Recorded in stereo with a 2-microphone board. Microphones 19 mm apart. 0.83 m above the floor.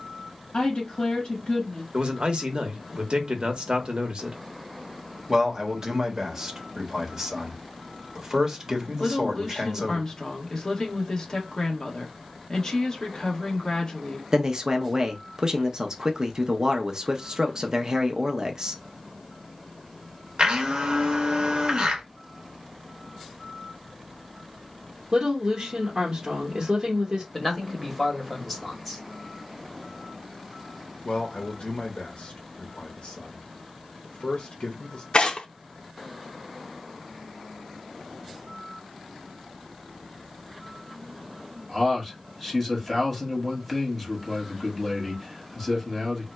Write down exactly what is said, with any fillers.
I declare to goodness. It was an icy night, but Dick did not stop to notice it. Well, I will do my best, replied his son. But first, give me the Little sword which hangs over. Armstrong is living with his step-grandmother, and she is recovering gradually. Then they swam away, pushing themselves quickly through the water with swift strokes of their hairy oar legs. Little Lucian Armstrong is living with his... But nothing could be farther from his thoughts. Well, I will do my best, replied the son. But first, give me the... Odd. She's a thousand and one things, replied the good lady, as if now to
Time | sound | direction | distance
0.5 | a woman speaking | 55° left (ahead or behind) | 1.4 m
1.9 | a man speaking | 60° right (ahead or behind) | 0.9 m
5.3 | a man speaking | 25° right (ahead or behind) | 1.0 m
9.0 | a woman speaking | 30° left (ahead or behind) | 1.1 m
14.3 | a man speaking | 35° right (ahead or behind) | 0.5 m
20.4 | a blender | 55° right (ahead or behind) | 0.8 m
25.1 | a woman speaking | 35° right (ahead or behind) | 1.0 m
27.3 | a man speaking | 10° left (ahead or behind) | 1.5 m
31.0 | a man speaking | 55° left (ahead or behind) | 0.7 m
35.1 | tearing paper | 60° left (ahead or behind) | 0.5 m
41.7 | a man speaking | 5° left (ahead or behind) | 1.3 m